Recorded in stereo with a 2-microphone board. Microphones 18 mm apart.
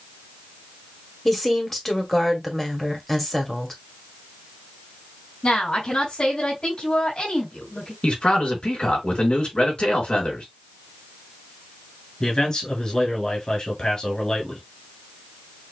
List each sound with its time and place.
1.2 s a woman speaking: 10° left (ahead or behind), 1.9 m
5.4 s a woman speaking: 55° left (ahead or behind), 3 m
8.0 s a man speaking: 55° left (ahead or behind), 3.5 m
12.2 s a man speaking: 30° left (ahead or behind), 2.5 m